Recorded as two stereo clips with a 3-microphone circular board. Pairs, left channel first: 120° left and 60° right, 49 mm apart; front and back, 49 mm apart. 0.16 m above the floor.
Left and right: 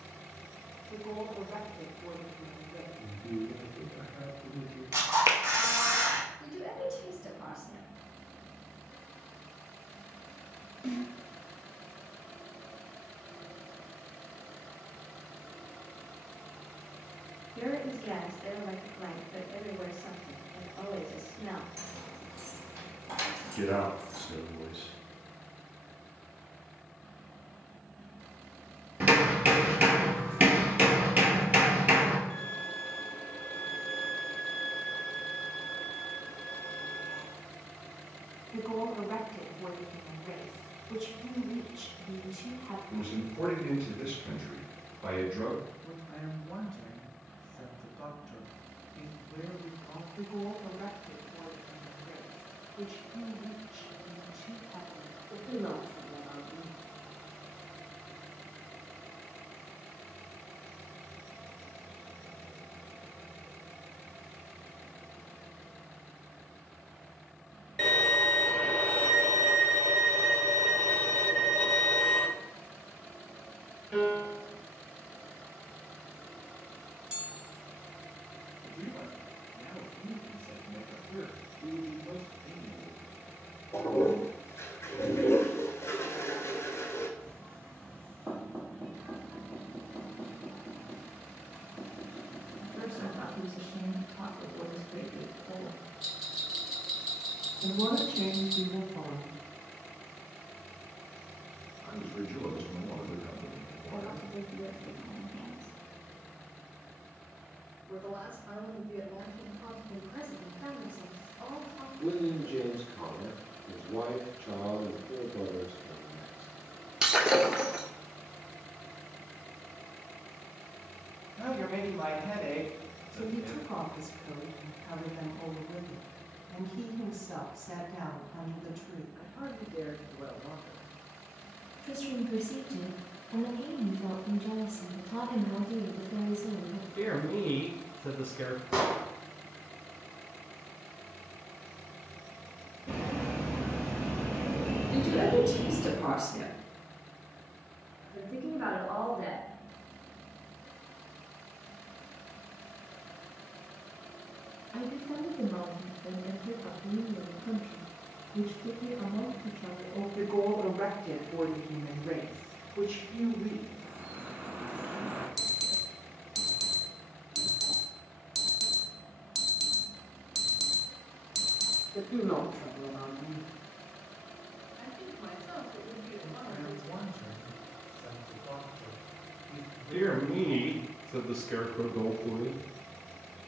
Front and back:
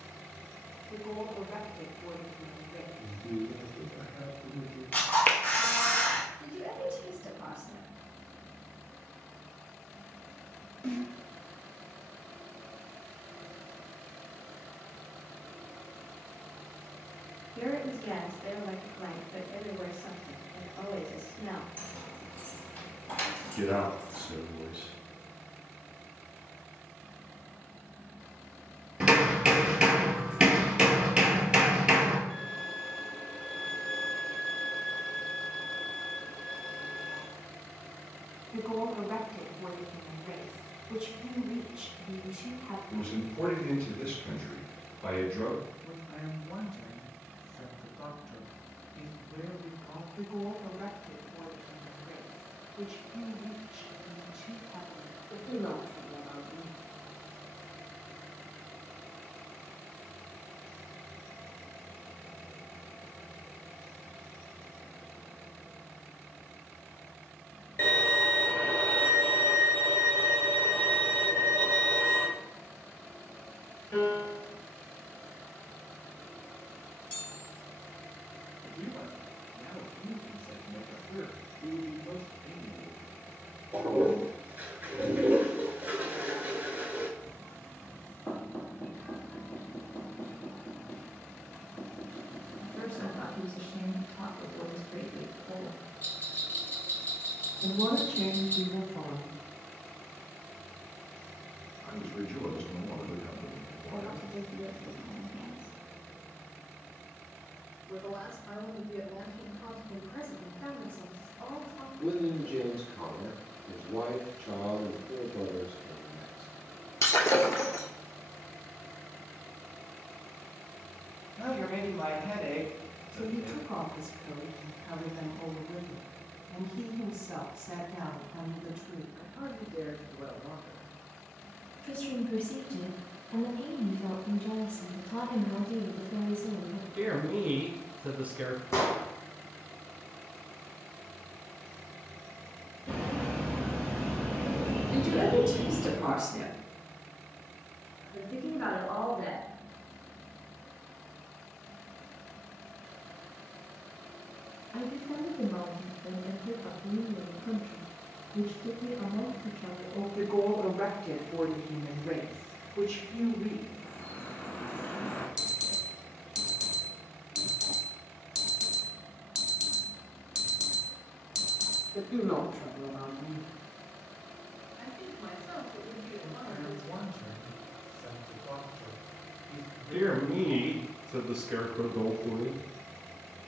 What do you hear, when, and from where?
0.9 s a woman speaking: 60° right, 1.3 m
3.0 s a man speaking: 20° right, 1.6 m
4.9 s a camera shutter: 55° right, 0.8 m
6.4 s a woman speaking: 125° right, 1.5 m
10.8 s a snare drum: 15° left, 0.9 m
17.6 s a woman speaking: 5° right, 1.6 m
21.8 s keys jangling: 55° right, 2.0 m
23.6 s a man speaking: 120° right, 1.5 m
29.0 s hammering: 110° right, 0.7 m
32.3 s a violin: 65° left, 0.8 m
38.5 s a woman speaking: 145° right, 1.1 m
42.9 s a man speaking: 35° right, 1.8 m
45.8 s a man speaking: 70° left, 1.0 m
50.2 s a woman speaking: 135° right, 1.0 m
55.3 s a man speaking: 5° right, 1.7 m
67.8 s a violin: 40° left, 0.7 m
73.9 s a piano: 20° left, 1.9 m
77.1 s a chime: 10° left, 1.0 m
78.6 s a man speaking: 45° right, 1.8 m
83.7 s a toilet flushing: 130° left, 0.6 m
87.2 s knocking: 40° right, 1.8 m
92.6 s a woman speaking: 45° right, 1.8 m
96.0 s a bell: 30° left, 0.8 m
97.6 s a woman speaking: 40° right, 1.1 m
101.8 s a man speaking: 20° left, 1.1 m
103.9 s a woman speaking: 175° left, 1.0 m
107.9 s a woman speaking: 60° right, 1.3 m
109.9 s a woman speaking: 30° right, 1.4 m
112.0 s a man speaking: 60° right, 1.9 m
117.0 s breaking glass: 15° left, 0.5 m
121.4 s a man speaking: 20° right, 1.9 m
123.1 s a woman speaking: 155° right, 1.4 m
129.2 s a man speaking: 120° right, 1.9 m
131.8 s a woman speaking: 25° left, 1.5 m
136.9 s a man speaking: 140° left, 1.2 m
138.7 s an explosion: 15° left, 1.4 m
142.9 s a bird: 60° right, 1.6 m
144.9 s a woman speaking: 125° right, 1.6 m
148.0 s a woman speaking: 40° right, 1.2 m
154.7 s a woman speaking: 20° left, 1.8 m
160.2 s a woman speaking: 50° right, 1.2 m
163.8 s dripping: 25° right, 0.5 m
165.4 s an alarm: 135° right, 0.7 m
171.9 s a man speaking: 85° left, 1.3 m
174.8 s a woman speaking: 130° right, 1.3 m
176.2 s a man speaking: 75° right, 1.9 m
179.9 s a man speaking: 165° right, 1.0 m